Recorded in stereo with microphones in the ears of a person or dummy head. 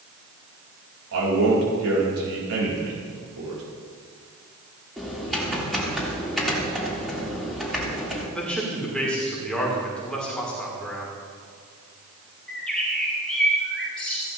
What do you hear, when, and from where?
1.1 s a man speaking: 85° right, 3.5 m
5.0 s typing on a keyboard: centre (ahead or behind), 2.5 m
8.3 s a man speaking: centre (ahead or behind), 2.5 m
12.5 s a bird: 5° left (ahead or behind), 3 m